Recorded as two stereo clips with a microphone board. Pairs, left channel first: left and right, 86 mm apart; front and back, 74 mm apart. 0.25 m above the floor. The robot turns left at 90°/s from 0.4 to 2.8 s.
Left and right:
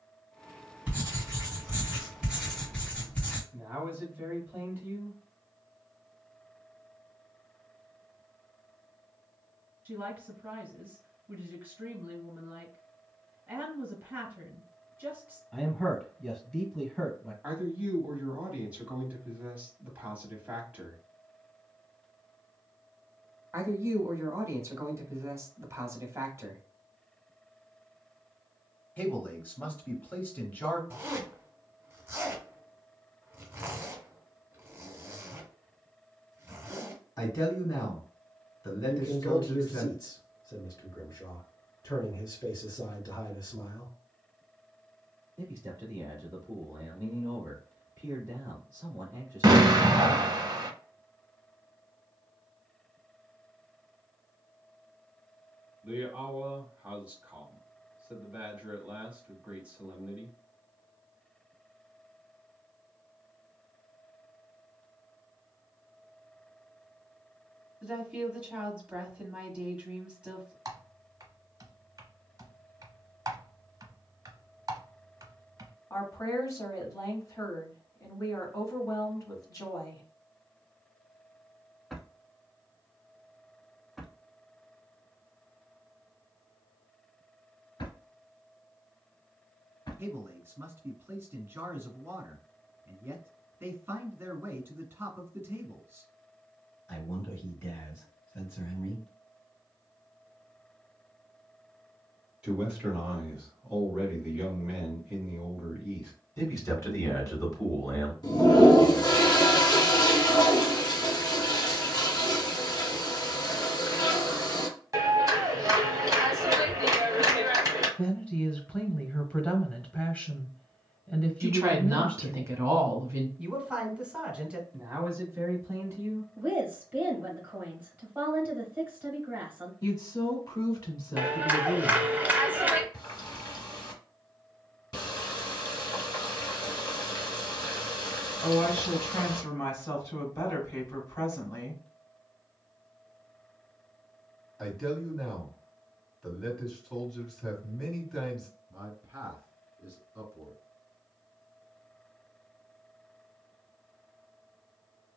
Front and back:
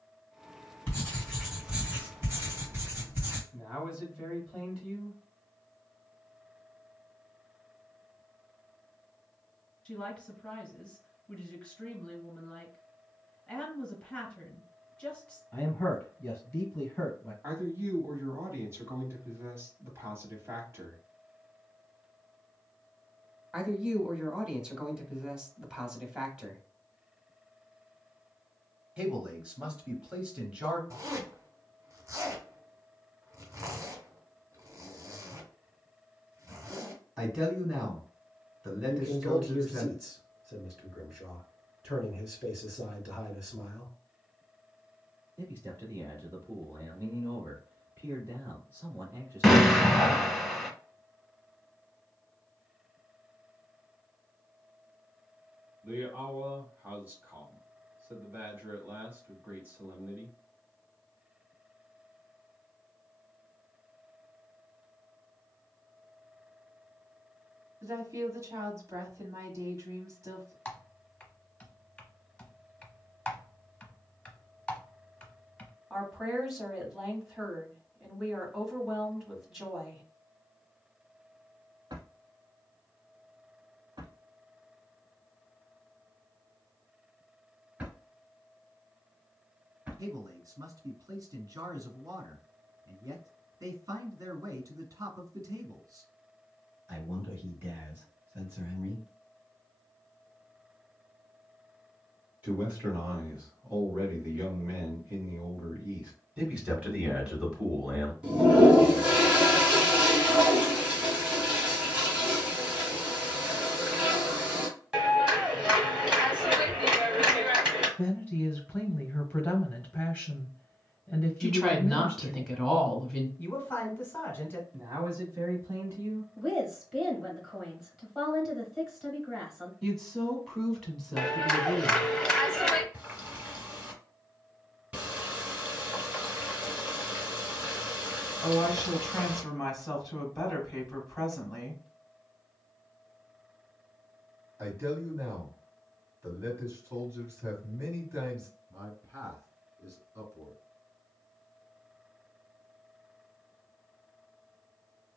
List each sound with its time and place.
0.9 s writing: 40° right, 1.8 m; by 3.4 s 145° left, 1.8 m
3.5 s a man speaking: 110° right, 1.5 m
9.8 s a woman speaking: 55° right, 1.2 m
15.5 s a man speaking: 25° left, 1.3 m
17.4 s a man speaking: 155° right, 1.2 m
23.5 s a man speaking: 105° right, 1.1 m
29.0 s a man speaking: 125° left, 1.0 m
30.9 s a zipper: 150° right, 2 m
37.2 s a man speaking: 105° left, 2 m
38.9 s a man speaking: 110° left, 1.9 m
45.4 s a man speaking: 140° right, 1.4 m
49.4 s an explosion: 90° right, 0.8 m
55.8 s a man speaking: 150° right, 1.4 m
67.8 s a woman speaking: 165° right, 1.3 m
70.7 s typing on a keyboard: 70° right, 0.8 m
75.9 s a woman speaking: 100° left, 1.5 m
81.9 s a drawer: straight behind, 0.8 m
87.8 s a drawer: 110° left, 2.0 m
90.0 s a man speaking: 150° right, 1.9 m
96.9 s a man speaking: 135° left, 1.7 m
102.4 s a man speaking: 150° right, 1.5 m
106.4 s a man speaking: 115° left, 2 m
108.2 s a toilet flushing: 105° left, 2 m
114.9 s a clap: 105° right, 1.6 m
118.0 s a woman speaking: 40° left, 1.1 m
121.4 s a woman speaking: 80° right, 1.5 m
123.4 s a man speaking: 25° right, 1.0 m
124.7 s a man speaking: 135° right, 1.3 m
126.4 s a woman speaking: 90° right, 1.1 m
129.8 s a woman speaking: 85° left, 1.5 m
131.2 s a clap: 60° right, 0.7 m
132.9 s a running tap: 110° left, 1.9 m
138.4 s a woman speaking: 85° left, 1.9 m
144.6 s a man speaking: 170° left, 1.3 m
148.7 s a man speaking: 140° right, 2 m